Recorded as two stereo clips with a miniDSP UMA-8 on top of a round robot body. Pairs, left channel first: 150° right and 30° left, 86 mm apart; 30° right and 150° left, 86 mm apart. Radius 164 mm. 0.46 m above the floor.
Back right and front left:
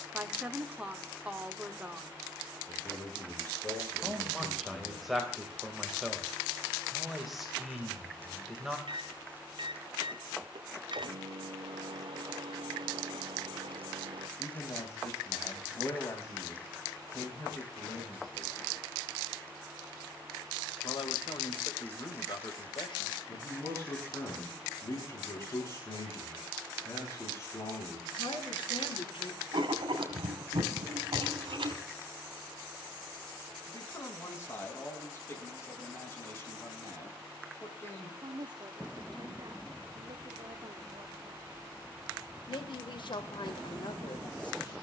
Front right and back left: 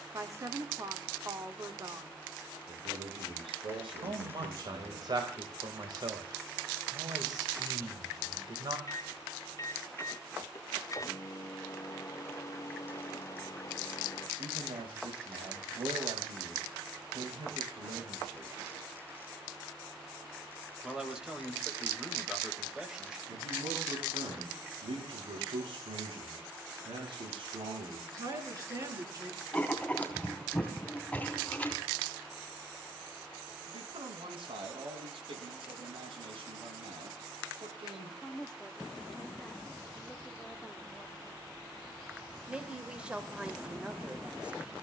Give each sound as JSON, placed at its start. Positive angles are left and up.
{"t": 0.1, "sound": "a woman speaking", "azimuth_deg": 105, "distance_m": 2.0}
{"t": 2.7, "sound": "a man speaking", "azimuth_deg": 145, "distance_m": 9.5}
{"t": 4.0, "sound": "a man speaking", "azimuth_deg": 115, "distance_m": 4.0}
{"t": 8.9, "sound": "a microwave", "azimuth_deg": 20, "distance_m": 1.0}
{"t": 14.4, "sound": "a man speaking", "azimuth_deg": 155, "distance_m": 4.5}
{"t": 20.8, "sound": "a man speaking", "azimuth_deg": -130, "distance_m": 4.0}
{"t": 23.3, "sound": "a man speaking", "azimuth_deg": 150, "distance_m": 8.0}
{"t": 28.1, "sound": "a woman speaking", "azimuth_deg": -165, "distance_m": 8.0}
{"t": 29.5, "sound": "writing", "azimuth_deg": 45, "distance_m": 3.0}
{"t": 33.7, "sound": "a man speaking", "azimuth_deg": 150, "distance_m": 5.5}
{"t": 38.2, "sound": "a woman speaking", "azimuth_deg": 55, "distance_m": 1.5}
{"t": 42.5, "sound": "a woman speaking", "azimuth_deg": -135, "distance_m": 2.5}